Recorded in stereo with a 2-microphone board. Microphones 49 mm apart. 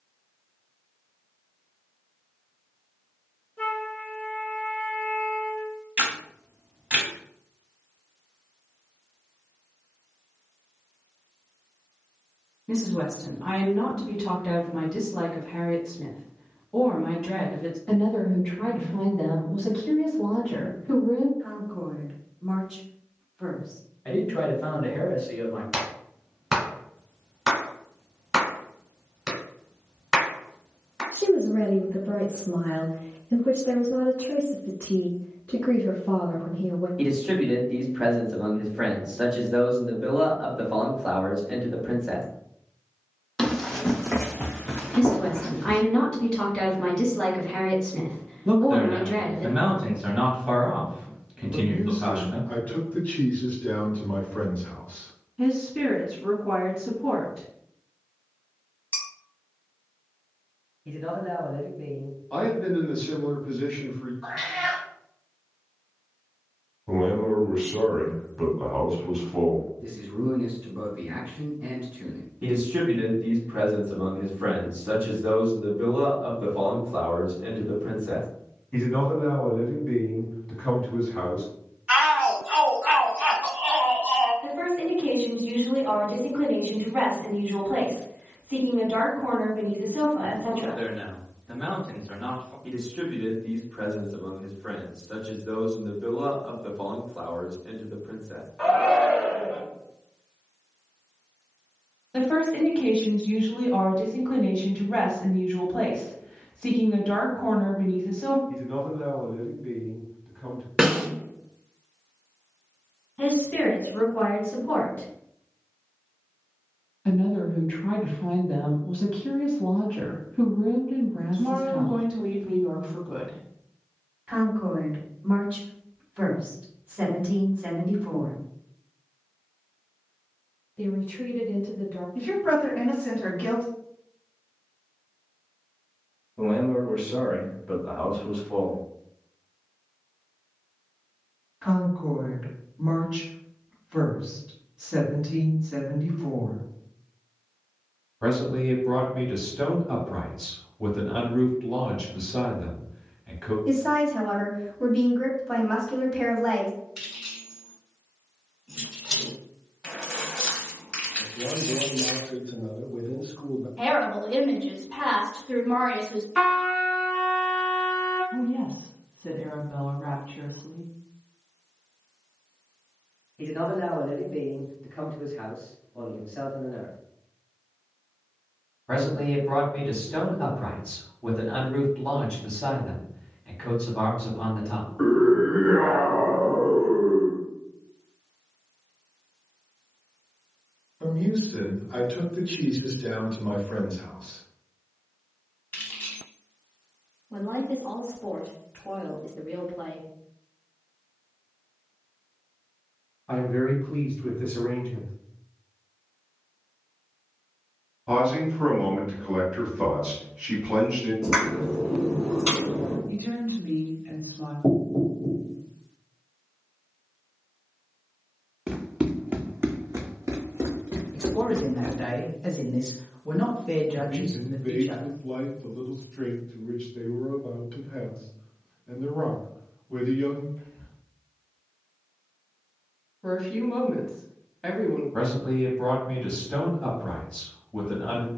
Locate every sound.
3.6 s a flute: 30° left (ahead or behind), 0.5 m
6.0 s a camera shutter: 40° right (ahead or behind), 1.1 m
12.7 s a woman speaking: 5° left (ahead or behind), 1.0 m
17.9 s a woman speaking: 20° left (ahead or behind), 1.8 m
21.4 s a woman speaking: 10° right (ahead or behind), 1.1 m
24.1 s a man speaking: 35° left (ahead or behind), 1.8 m
25.7 s a clap: 10° right (ahead or behind), 1.3 m
31.1 s a woman speaking: 30° left (ahead or behind), 1.3 m
37.0 s a man speaking: 15° right (ahead or behind), 1.0 m
43.4 s running footsteps: 10° left (ahead or behind), 0.5 m
45.0 s a woman speaking: 20° left (ahead or behind), 1.7 m
48.5 s a man speaking: 25° right (ahead or behind), 1.3 m
51.5 s a man speaking: 30° left (ahead or behind), 1.3 m
55.4 s a woman speaking: 10° right (ahead or behind), 1.9 m
58.9 s dishes clattering: 35° left (ahead or behind), 0.9 m
60.9 s a man speaking: 30° right (ahead or behind), 1.7 m
62.3 s a man speaking: 20° left (ahead or behind), 1.2 m
64.2 s a cat meowing: centre (ahead or behind), 1.4 m
66.9 s a man speaking: 5° right (ahead or behind), 1.1 m
69.8 s a man speaking: 30° right (ahead or behind), 1.2 m
72.4 s a man speaking: 25° right (ahead or behind), 1.2 m
78.7 s a man speaking: 20° left (ahead or behind), 1.9 m
81.9 s a shout: 25° right (ahead or behind), 2.0 m
84.4 s a woman speaking: 35° right (ahead or behind), 1.9 m
90.5 s a man speaking: 20° left (ahead or behind), 1.6 m
92.6 s a man speaking: 10° right (ahead or behind), 1.2 m
98.6 s a shout: 15° left (ahead or behind), 1.5 m
102.1 s a woman speaking: 20° left (ahead or behind), 1.0 m
108.5 s a man speaking: 5° right (ahead or behind), 1.1 m
110.8 s a snare drum: 15° right (ahead or behind), 0.6 m
113.2 s a woman speaking: 40° left (ahead or behind), 1.7 m
117.0 s a woman speaking: 20° left (ahead or behind), 1.4 m
121.3 s a woman speaking: 20° right (ahead or behind), 1.0 m
124.3 s a woman speaking: 30° right (ahead or behind), 1.8 m
130.8 s a woman speaking: 40° left (ahead or behind), 1.5 m
132.2 s a woman speaking: 35° left (ahead or behind), 1.7 m
136.4 s a man speaking: 20° left (ahead or behind), 1.2 m
141.6 s a woman speaking: 15° right (ahead or behind), 1.7 m
148.2 s a man speaking: 5° left (ahead or behind), 0.9 m
153.7 s a woman speaking: centre (ahead or behind), 0.9 m
157.0 s keys jangling: 10° right (ahead or behind), 1.8 m
159.8 s keys jangling: 15° left (ahead or behind), 0.9 m
161.2 s a man speaking: 25° left (ahead or behind), 1.4 m
163.8 s a woman speaking: 10° right (ahead or behind), 1.3 m
166.3 s a trumpet: 10° right (ahead or behind), 1.0 m
168.3 s a woman speaking: 35° left (ahead or behind), 1.3 m
173.4 s a man speaking: 30° left (ahead or behind), 1.3 m
178.9 s a man speaking: 20° left (ahead or behind), 1.5 m
185.0 s a scream: 25° right (ahead or behind), 1.8 m
191.0 s a man speaking: 10° left (ahead or behind), 1.6 m
195.7 s keys jangling: 45° left (ahead or behind), 0.8 m
197.3 s a woman speaking: 30° left (ahead or behind), 1.2 m
203.3 s a man speaking: 25° left (ahead or behind), 1.0 m
208.1 s a man speaking: 15° right (ahead or behind), 1.1 m
211.2 s a pop: 10° right (ahead or behind), 1.4 m
213.1 s a woman speaking: 35° right (ahead or behind), 1.3 m
214.6 s knocking: 25° right (ahead or behind), 1.6 m
218.7 s running footsteps: 10° right (ahead or behind), 0.7 m; by 222.0 s 55° right (ahead or behind), 1.5 m
221.1 s a man speaking: 5° left (ahead or behind), 1.2 m
223.9 s a man speaking: 20° left (ahead or behind), 0.9 m
230.6 s whispering: 50° left (ahead or behind), 1.5 m
233.2 s a woman speaking: centre (ahead or behind), 1.2 m
235.1 s a man speaking: 15° left (ahead or behind), 1.3 m